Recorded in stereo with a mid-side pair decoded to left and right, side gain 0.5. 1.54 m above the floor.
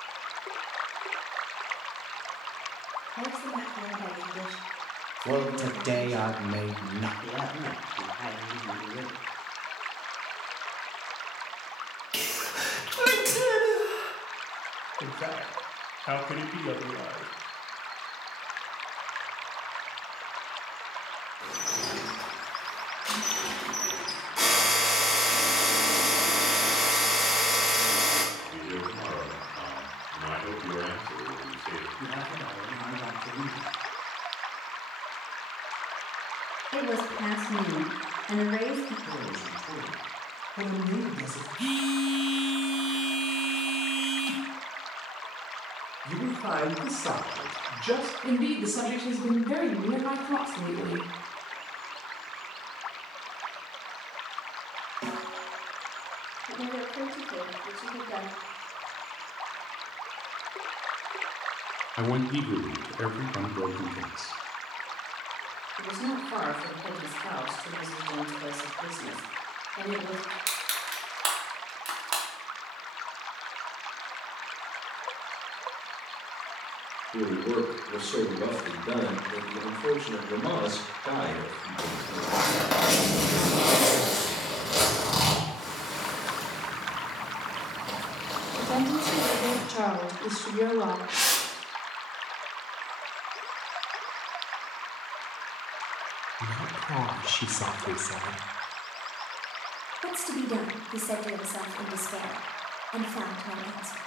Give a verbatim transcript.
What's the maximum baking dish? Well, today I've made nothing. Yeah, no, Clinton! In fact, how could it be otherwise? It was past noon, and the rays equalized forward. What a moon does it? You will find the subject just... Indeed, the subject has been very near my thoughts lately. It never occurred to you what you had done. I went eagerly to every unbroken case. It was not far from Peggy's house to Missus Jones' place of business, and it was... The work was so roughly done that the unfortunate Ramas died of The tendency against Charles is for your life. Not wrong, she softly said. What's to be done? He said to himself in despair, and found no answer.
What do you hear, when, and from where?
3.2 s a woman speaking: 25° left, 2.0 m; by 6.2 s 35° right, 1.1 m
5.2 s a man speaking: 55° right, 0.6 m
7.2 s a man speaking: 5° left, 1.0 m
12.1 s a sneeze: 10° right, 1.2 m
15.0 s a man speaking: 45° left, 0.8 m
21.4 s dishes clattering: 15° left, 2.5 m
24.4 s a drill: 5° right, 1.4 m
28.3 s a man speaking: 20° right, 1.8 m
32.0 s a man speaking: 10° right, 1.4 m
36.7 s a woman speaking: 25° left, 1.5 m
39.0 s a man speaking: 10° left, 2.5 m
41.6 s a phone buzzing: 25° right, 0.9 m
46.0 s a man speaking: 20° right, 2.5 m
48.2 s a woman speaking: 25° right, 2 m
55.0 s a snare drum: 65° right, 0.9 m
56.5 s a woman speaking: 30° right, 1.4 m
62.0 s a man speaking: 15° left, 0.8 m
65.8 s a woman speaking: straight ahead, 2 m
70.3 s crushing: 60° right, 1.0 m
77.1 s a man speaking: straight ahead, 1.8 m
81.8 s a zipper: 20° left, 2 m
88.6 s a woman speaking: 15° left, 1.0 m
91.1 s a whoosh: 5° right, 1.7 m
96.4 s a woman speaking: 65° left, 0.5 m
100.0 s a woman speaking: 5° right, 1.3 m